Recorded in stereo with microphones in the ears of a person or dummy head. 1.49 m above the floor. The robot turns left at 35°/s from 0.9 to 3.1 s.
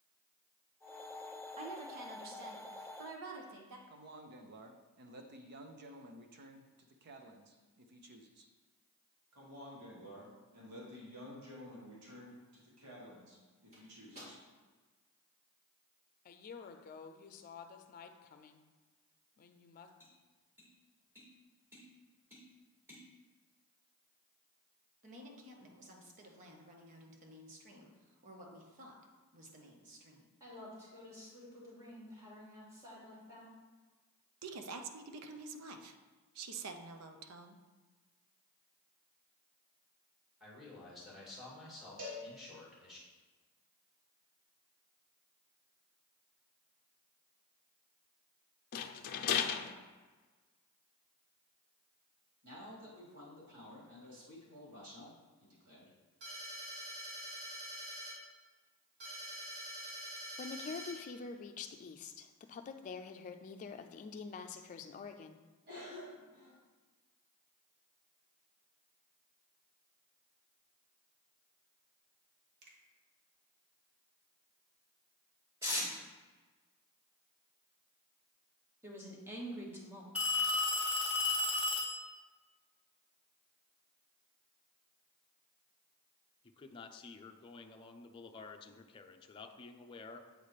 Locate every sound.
1.6 s a woman speaking: 45° right, 0.7 m; by 3.8 s 100° right, 0.7 m
3.9 s a man speaking: 45° right (ahead or behind), 0.6 m
9.3 s a man speaking: 75° right (ahead or behind), 2.0 m
13.7 s a microwave: 50° right (ahead or behind), 3 m
16.2 s a woman speaking: 40° left (ahead or behind), 0.6 m
20.0 s tapping: 15° right (ahead or behind), 1.5 m
25.0 s a woman speaking: 50° right (ahead or behind), 1.3 m
30.4 s a woman speaking: 25° right (ahead or behind), 2.5 m
34.4 s a woman speaking: 70° right (ahead or behind), 0.6 m
40.4 s a man speaking: 5° right (ahead or behind), 2.5 m
42.0 s a cowbell: 85° right, 2 m
48.7 s a rattle: 45° left (ahead or behind), 0.6 m
52.4 s a man speaking: 70° right (ahead or behind), 3 m
56.2 s a ringtone: 70° right (ahead or behind), 2.5 m
60.4 s a woman speaking: 35° left (ahead or behind), 0.6 m
65.7 s a cough: 55° right (ahead or behind), 2 m
72.6 s a finger snap: 65° right (ahead or behind), 1.6 m
75.6 s tape being pulled: 25° right (ahead or behind), 2.5 m
78.8 s a woman speaking: 20° right (ahead or behind), 1.4 m
80.2 s a phone ringing: centre (ahead or behind), 0.6 m
86.4 s a man speaking: 20° left (ahead or behind), 0.6 m